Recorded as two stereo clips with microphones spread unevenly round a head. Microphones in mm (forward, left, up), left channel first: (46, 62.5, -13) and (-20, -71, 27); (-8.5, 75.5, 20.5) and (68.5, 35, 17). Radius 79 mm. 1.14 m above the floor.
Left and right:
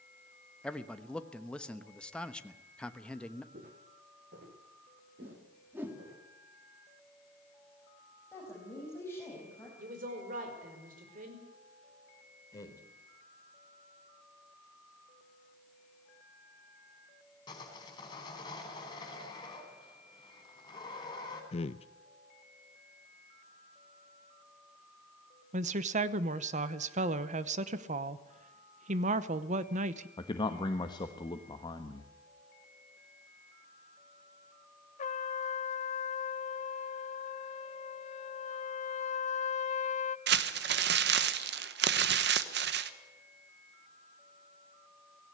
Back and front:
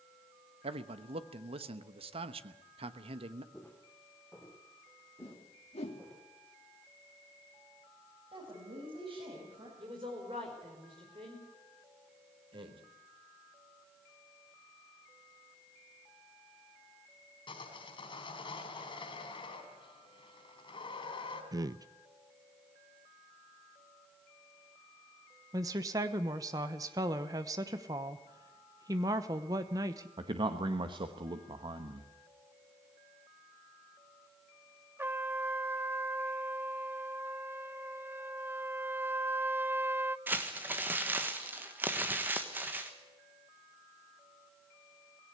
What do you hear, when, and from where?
0.6 s a man speaking: 20° right, 1.1 m
3.5 s footsteps: 130° right, 3 m; by 6.2 s 110° right, 5.5 m
5.2 s a whoosh: 165° left, 2.5 m
8.3 s a woman speaking: 15° right, 6 m
9.8 s a woman speaking: 80° right, 5.5 m
12.5 s a man speaking: 5° right, 3.5 m
17.5 s sawing: 130° left, 4.5 m
21.5 s a man speaking: 20° left, 0.6 m
25.5 s a woman speaking: 75° right, 1.0 m
30.2 s a man speaking: straight ahead, 1.3 m
35.0 s a trumpet: 35° left, 0.8 m
40.3 s crumpling: 100° right, 1.2 m